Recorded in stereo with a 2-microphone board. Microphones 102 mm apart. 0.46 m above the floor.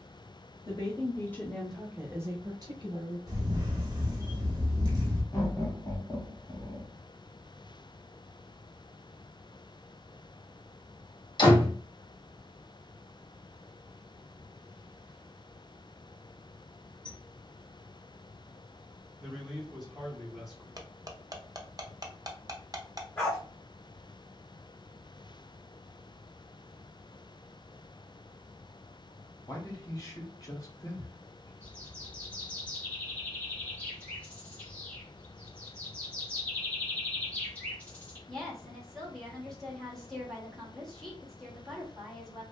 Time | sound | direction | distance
0.7 | a woman speaking | 40° left (ahead or behind) | 0.9 m
3.3 | a camera shutter | 35° right (ahead or behind) | 0.8 m
5.3 | laughter | 35° left (ahead or behind) | 1.2 m
11.4 | a door slam | 50° left (ahead or behind) | 1.5 m
17.1 | a squeak | 10° left (ahead or behind) | 0.6 m
19.2 | a man speaking | centre (ahead or behind) | 1.2 m
20.8 | cutlery clinking | 35° right (ahead or behind) | 0.5 m
23.2 | a dog barking | 15° left (ahead or behind) | 1.6 m
29.5 | a man speaking | 35° left (ahead or behind) | 1.1 m
31.6 | a bird | 15° left (ahead or behind) | 1.2 m
38.3 | a woman speaking | 5° left (ahead or behind) | 1.2 m